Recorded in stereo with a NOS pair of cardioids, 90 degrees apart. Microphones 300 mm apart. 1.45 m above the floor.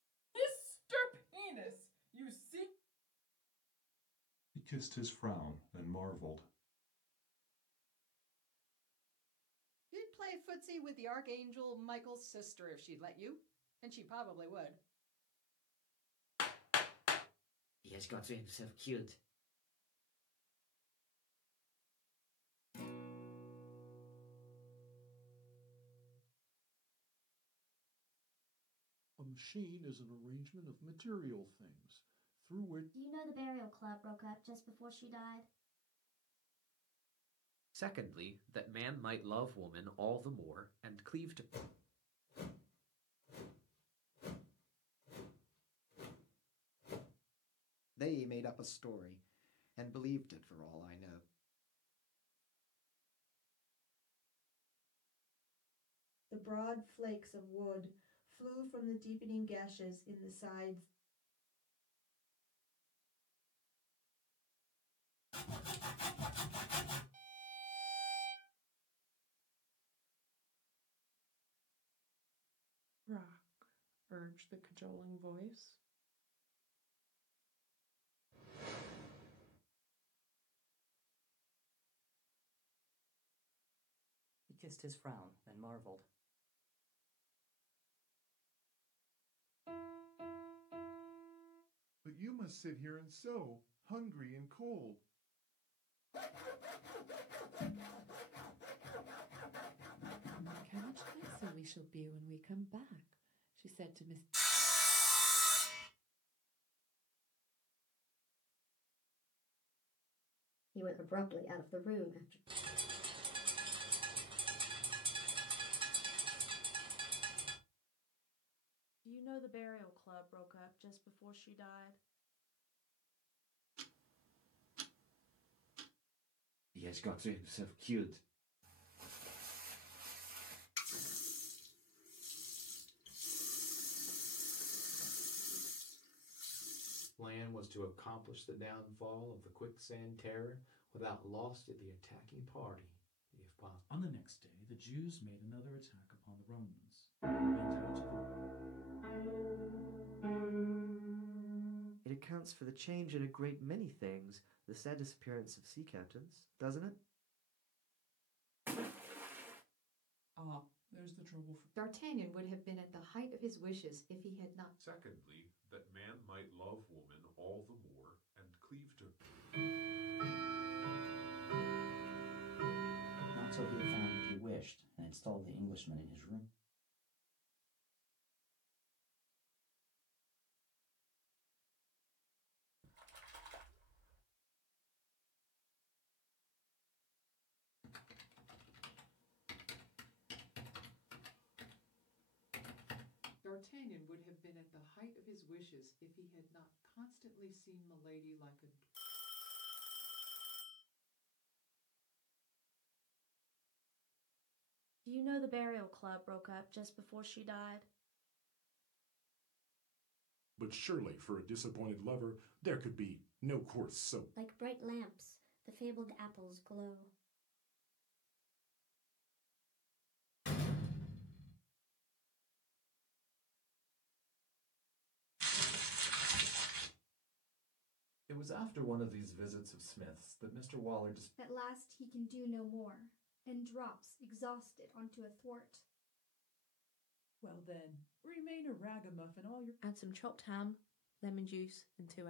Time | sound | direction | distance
0.3 | a shout | 20° left | 1.0 m
1.6 | a cowbell | 35° right | 1.2 m
4.5 | a man speaking | 35° left | 1.6 m
9.9 | a woman speaking | 65° right | 0.7 m
16.4 | hammering | 50° left | 0.7 m
17.8 | a man speaking | 40° left | 1.1 m
22.7 | a guitar | 25° left | 0.9 m
29.2 | a man speaking | 15° right | 0.6 m
32.9 | a woman speaking | 40° right | 1.6 m
37.8 | a man speaking | 50° right | 0.6 m
41.5 | a whoosh | 35° left | 1.3 m
48.0 | a man speaking | 55° left | 0.7 m
56.3 | a woman speaking | 25° left | 1.3 m
65.3 | sawing | 20° left | 1.3 m
67.1 | a violin | 25° right | 0.7 m
73.1 | a woman speaking | 40° right | 0.7 m
78.3 | a whoosh | 30° right | 1.3 m
84.5 | a man speaking | 10° right | 0.7 m
89.7 | a piano | 20° right | 0.9 m
92.0 | a man speaking | 35° right | 0.5 m
96.1 | scissors | 35° left | 0.8 m
100.5 | a woman speaking | 25° right | 0.6 m
104.3 | sawing | straight ahead | 0.9 m
110.8 | a woman speaking | 20° left | 0.8 m
112.5 | a bird | 15° right | 0.6 m
119.0 | a woman speaking | 50° left | 0.6 m
123.8 | ticking | 45° right | 0.5 m
126.8 | a man speaking | 30° right | 0.7 m
128.6 | crumpling | 30° right | 0.8 m
130.8 | a running tap | 45° left | 1.5 m
137.2 | a man speaking | 25° left | 1.2 m
143.9 | a man speaking | 35° left | 1.6 m
147.2 | a piano | 5° left | 1.0 m
152.1 | a man speaking | 55° right | 0.5 m
158.7 | a splash | 5° right | 0.7 m
160.4 | a woman speaking | 40° right | 1.5 m
161.8 | a woman speaking | 55° right | 1.0 m
164.8 | a man speaking | 45° right | 1.2 m
169.2 | ticking | 65° right | 0.9 m
173.3 | a man speaking | 25° right | 1.3 m
182.8 | a splash | 35° right | 1.3 m
187.8 | typing on a keyboard | 50° left | 1.0 m
193.4 | a woman speaking | 35° left | 1.1 m
198.9 | a phone ringing | 40° left | 1.5 m
205.1 | a woman speaking | 55° right | 0.6 m
210.6 | a man speaking | 65° right | 0.8 m
214.4 | a woman speaking | 30° right | 0.9 m
220.4 | a door slam | 40° left | 1.5 m
225.4 | crumpling | 45° right | 1.4 m
228.3 | a man speaking | 50° right | 1.1 m
231.4 | a woman speaking | 30° left | 0.9 m
237.4 | a woman speaking | 25° left | 0.8 m
239.8 | a woman speaking | 40° left | 0.6 m